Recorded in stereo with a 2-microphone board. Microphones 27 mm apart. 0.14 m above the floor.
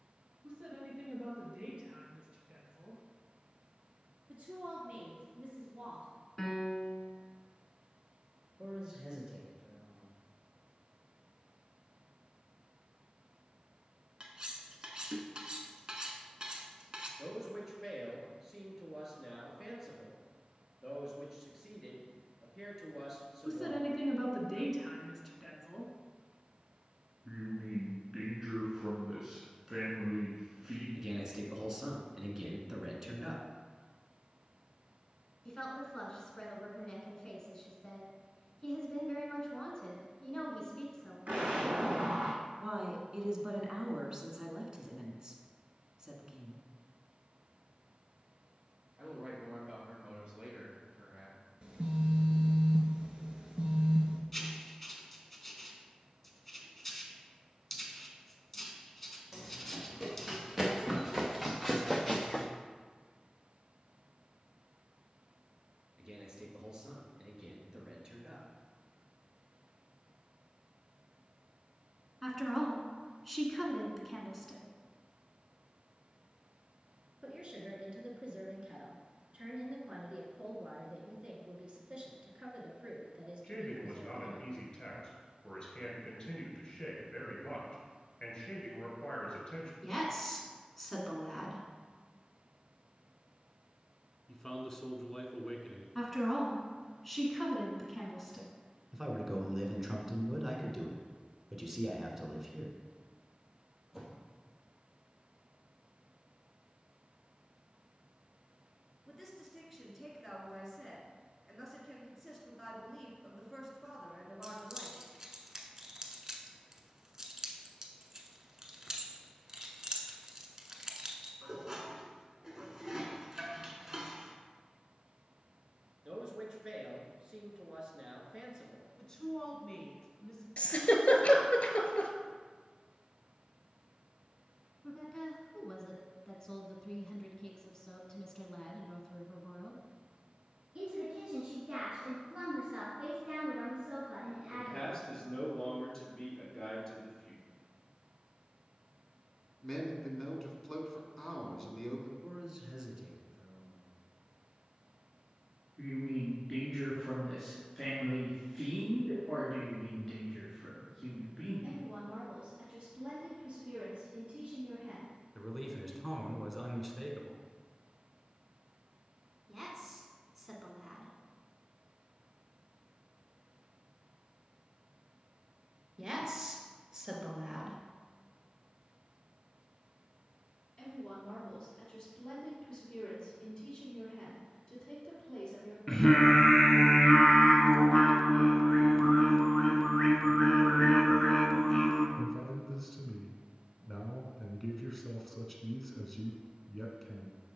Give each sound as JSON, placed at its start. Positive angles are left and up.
{"t": 0.4, "sound": "a woman speaking", "side_deg": -45, "distance_m": 2.5}
{"t": 4.3, "sound": "a woman speaking", "side_deg": -65, "distance_m": 2.5}
{"t": 6.4, "sound": "a piano", "side_deg": 15, "distance_m": 1.0}
{"t": 8.6, "sound": "a man speaking", "side_deg": -35, "distance_m": 1.8}
{"t": 14.2, "sound": "cutlery clinking", "side_deg": -35, "distance_m": 0.9}
{"t": 17.2, "sound": "a man speaking", "side_deg": -5, "distance_m": 2.0}
{"t": 23.4, "sound": "a woman speaking", "side_deg": 0, "distance_m": 1.6}
{"t": 27.2, "sound": "a man speaking", "side_deg": -20, "distance_m": 1.3}
{"t": 30.9, "sound": "a man speaking", "side_deg": -20, "distance_m": 1.6}
{"t": 35.5, "sound": "a woman speaking", "side_deg": 25, "distance_m": 1.4}
{"t": 41.3, "sound": "an explosion", "side_deg": -80, "distance_m": 2.0}
{"t": 42.6, "sound": "a woman speaking", "side_deg": -30, "distance_m": 1.1}
{"t": 49.0, "sound": "a man speaking", "side_deg": -35, "distance_m": 3.0}
{"t": 51.6, "sound": "a phone buzzing", "side_deg": -40, "distance_m": 1.3}
{"t": 54.3, "sound": "writing", "side_deg": 5, "distance_m": 1.1}
{"t": 59.3, "sound": "running footsteps", "side_deg": -15, "distance_m": 3.0}
{"t": 66.0, "sound": "a man speaking", "side_deg": -25, "distance_m": 2.0}
{"t": 72.2, "sound": "a woman speaking", "side_deg": 0, "distance_m": 1.3}
{"t": 77.2, "sound": "a woman speaking", "side_deg": -45, "distance_m": 2.0}
{"t": 83.4, "sound": "a man speaking", "side_deg": 30, "distance_m": 2.5}
{"t": 89.8, "sound": "a woman speaking", "side_deg": 5, "distance_m": 1.8}
{"t": 94.3, "sound": "a man speaking", "side_deg": 15, "distance_m": 1.1}
{"t": 96.0, "sound": "a woman speaking", "side_deg": 0, "distance_m": 1.3}
{"t": 98.9, "sound": "a man speaking", "side_deg": -15, "distance_m": 1.3}
{"t": 103.9, "sound": "a whoosh", "side_deg": -10, "distance_m": 2.5}
{"t": 109.1, "sound": "a woman speaking", "side_deg": 0, "distance_m": 2.0}
{"t": 114.4, "sound": "keys jangling", "side_deg": -25, "distance_m": 1.0}
{"t": 121.4, "sound": "dishes clattering", "side_deg": -25, "distance_m": 1.1}
{"t": 126.0, "sound": "a man speaking", "side_deg": -30, "distance_m": 1.8}
{"t": 129.0, "sound": "a woman speaking", "side_deg": 15, "distance_m": 1.0}
{"t": 130.6, "sound": "a giggle", "side_deg": 60, "distance_m": 0.9}
{"t": 134.8, "sound": "a woman speaking", "side_deg": 25, "distance_m": 1.2}
{"t": 140.8, "sound": "a woman speaking", "side_deg": -40, "distance_m": 1.8}
{"t": 144.5, "sound": "a man speaking", "side_deg": 15, "distance_m": 2.5}
{"t": 149.6, "sound": "a man speaking", "side_deg": 5, "distance_m": 1.2}
{"t": 152.2, "sound": "a man speaking", "side_deg": -30, "distance_m": 1.3}
{"t": 155.8, "sound": "a man speaking", "side_deg": 5, "distance_m": 2.0}
{"t": 161.6, "sound": "a woman speaking", "side_deg": -50, "distance_m": 2.5}
{"t": 165.3, "sound": "a man speaking", "side_deg": -5, "distance_m": 1.1}
{"t": 169.5, "sound": "a woman speaking", "side_deg": -15, "distance_m": 1.1}
{"t": 176.0, "sound": "a woman speaking", "side_deg": -30, "distance_m": 1.8}
{"t": 180.8, "sound": "a woman speaking", "side_deg": 20, "distance_m": 3.0}
{"t": 185.9, "sound": "singing", "side_deg": 20, "distance_m": 1.1}
{"t": 192.2, "sound": "a man speaking", "side_deg": 5, "distance_m": 1.1}